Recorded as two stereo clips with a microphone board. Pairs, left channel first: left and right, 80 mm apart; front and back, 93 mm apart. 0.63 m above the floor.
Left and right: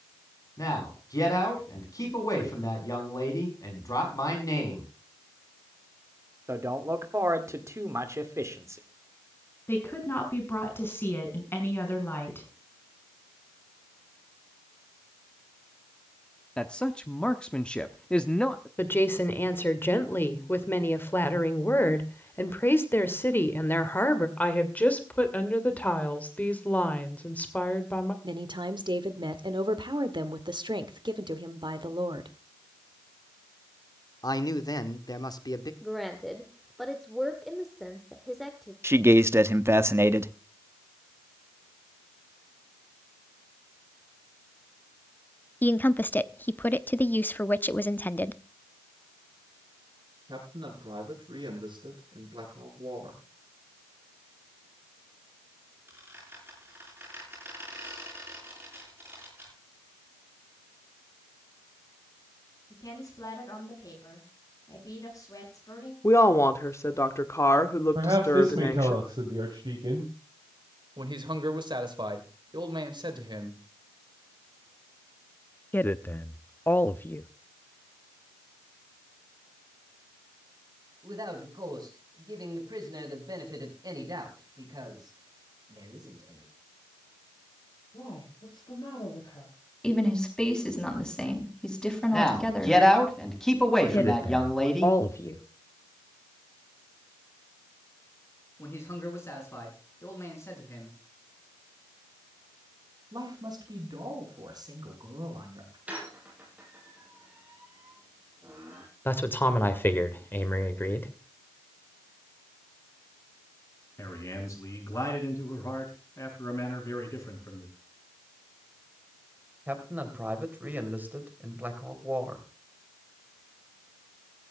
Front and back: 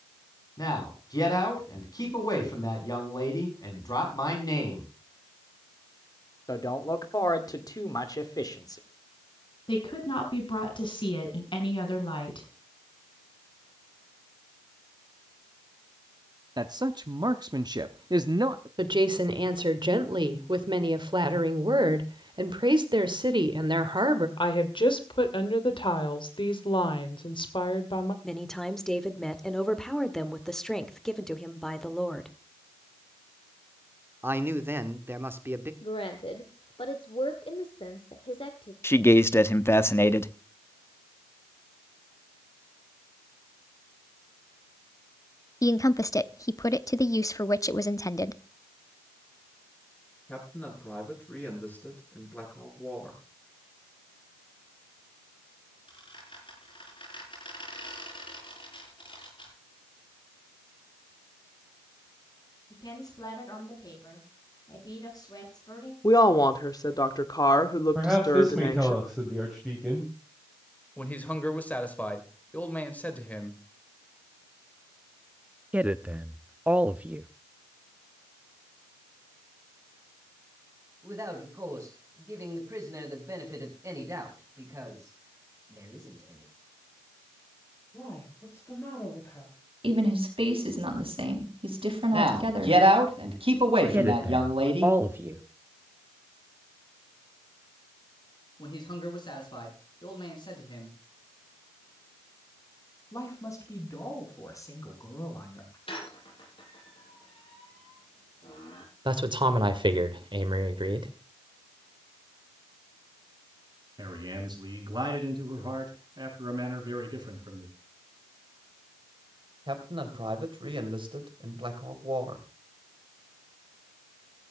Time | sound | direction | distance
0.6 | a man speaking | 45° left | 7 m
6.5 | a man speaking | 40° right | 2 m
9.7 | a woman speaking | 25° left | 5.5 m
16.6 | a man speaking | 165° left | 0.8 m
18.8 | a woman speaking | 150° left | 2.0 m
24.4 | a woman speaking | 20° left | 2.5 m
28.2 | a woman speaking | 85° right | 1.7 m
34.2 | a man speaking | 115° left | 1.4 m
35.8 | a woman speaking | straight ahead | 1.6 m
38.8 | a man speaking | 50° right | 0.9 m
45.6 | a woman speaking | 35° left | 0.7 m
50.3 | a man speaking | 75° right | 7.5 m
55.9 | a squeak | 25° right | 10 m
62.7 | a woman speaking | 45° left | 7.5 m
66.0 | a woman speaking | 40° left | 1.4 m
68.0 | a man speaking | 90° right | 3 m
71.0 | a man speaking | 75° right | 3 m
75.7 | a woman speaking | 120° left | 0.6 m
81.0 | a man speaking | 115° right | 4.5 m
87.9 | a woman speaking | 60° left | 10 m
89.8 | a woman speaking | 170° left | 5 m
92.1 | a man speaking | 175° left | 4.5 m
93.9 | a woman speaking | 125° left | 1.2 m
98.6 | a man speaking | 35° left | 7.5 m
103.1 | a man speaking | 55° right | 6.5 m
105.9 | a squeak | 20° right | 6 m
109.0 | a man speaking | 155° left | 1.8 m
114.0 | a man speaking | 140° left | 6 m
119.7 | a man speaking | 160° right | 3.5 m